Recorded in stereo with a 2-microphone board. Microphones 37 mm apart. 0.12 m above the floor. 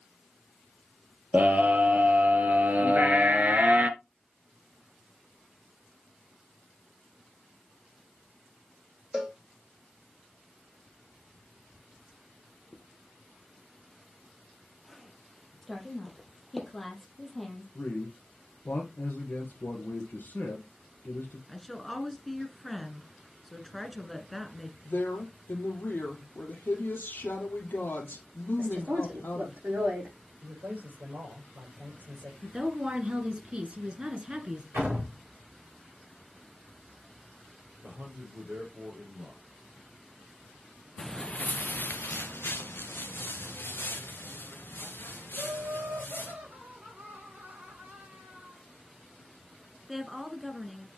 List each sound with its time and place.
1.3 s a scream: 50° right (ahead or behind), 2 m; by 3.9 s 45° right (ahead or behind), 1.5 m
9.1 s a cowbell: 20° right (ahead or behind), 1.1 m
12.7 s a zipper: 5° left (ahead or behind), 2.5 m
15.6 s a woman speaking: 5° left (ahead or behind), 4 m
17.8 s a man speaking: 55° left (ahead or behind), 2.5 m
21.5 s a woman speaking: 10° left (ahead or behind), 1.4 m
24.9 s a woman speaking: 70° left (ahead or behind), 3 m
28.6 s a woman speaking: 60° right (ahead or behind), 6.5 m
30.4 s a man speaking: 70° right (ahead or behind), 6 m
32.4 s a woman speaking: 30° right (ahead or behind), 1.6 m
34.8 s a door slam: 55° right (ahead or behind), 5.5 m
37.8 s a man speaking: 60° right (ahead or behind), 5.5 m
41.0 s footsteps: 15° left (ahead or behind), 0.6 m; by 46.3 s 75° left (ahead or behind), 3.5 m
45.3 s laughter: 65° right (ahead or behind), 5.5 m
49.9 s a woman speaking: 10° right (ahead or behind), 1.1 m